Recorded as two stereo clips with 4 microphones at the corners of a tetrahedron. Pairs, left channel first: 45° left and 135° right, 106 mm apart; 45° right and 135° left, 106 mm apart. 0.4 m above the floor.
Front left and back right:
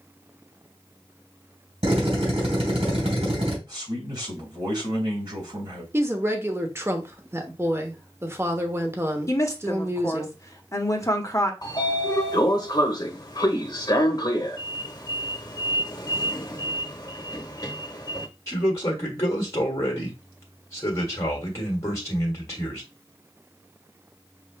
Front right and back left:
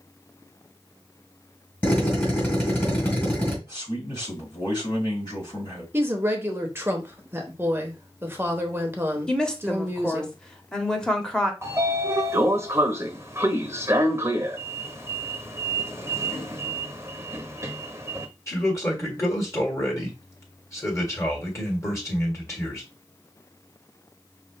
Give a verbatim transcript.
Sweetness of the voice of an angel from heaven. He's a regular trump, that boy. The father went on. He missed him, of using. course, and went on crying. Doors closing. Please stand clear. She looks like a ghost already, said the child, again bursting into tears.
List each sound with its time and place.
1.8 s a drill: 115° right, 3 m
3.7 s a man speaking: 85° right, 3 m
5.9 s a woman speaking: straight behind, 0.9 m
9.3 s a woman speaking: 30° left, 0.9 m
11.6 s a sliding door: 85° left, 0.9 m
18.5 s a man speaking: straight ahead, 1.6 m